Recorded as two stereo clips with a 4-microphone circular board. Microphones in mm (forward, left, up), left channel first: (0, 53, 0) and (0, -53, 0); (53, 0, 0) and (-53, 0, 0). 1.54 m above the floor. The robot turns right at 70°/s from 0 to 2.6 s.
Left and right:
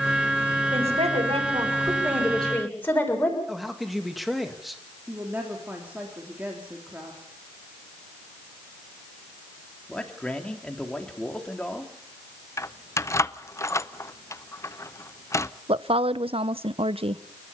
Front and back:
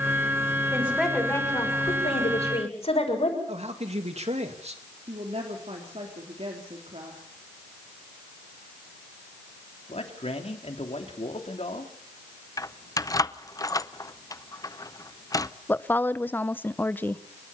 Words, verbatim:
Instead, I ran around quickly under the tree so that the whip. Oh, how could you betray us? You will never find Cypress again, said Kraft. What, Granny and the white wolf and all? What followed was almost an orgy.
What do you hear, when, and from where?
0.7 s a woman speaking: 115° right, 6 m; by 3.4 s 20° left, 6 m
3.5 s a man speaking: straight behind, 2.5 m
5.1 s a woman speaking: 165° right, 3 m
9.9 s a man speaking: 10° left, 3 m
12.6 s keys jangling: 40° left, 0.6 m
15.7 s a woman speaking: 70° right, 0.8 m